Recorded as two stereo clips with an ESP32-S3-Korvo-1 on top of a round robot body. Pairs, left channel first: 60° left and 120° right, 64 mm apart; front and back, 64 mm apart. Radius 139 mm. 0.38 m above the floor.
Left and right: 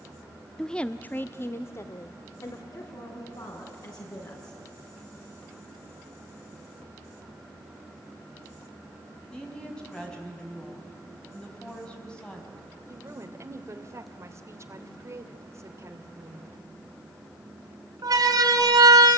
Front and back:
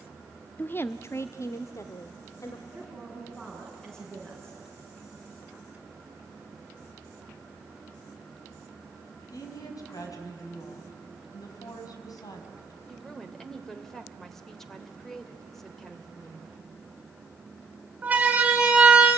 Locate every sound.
0.6 s a woman speaking: 15° right, 0.8 m; by 2.6 s 30° left, 1.9 m
2.7 s a woman speaking: 80° left, 6 m
9.3 s a woman speaking: 15° right, 4.5 m
12.9 s a woman speaking: 80° right, 2.5 m
18.0 s a siren: 115° right, 4.5 m; by 19.2 s 105° right, 4.5 m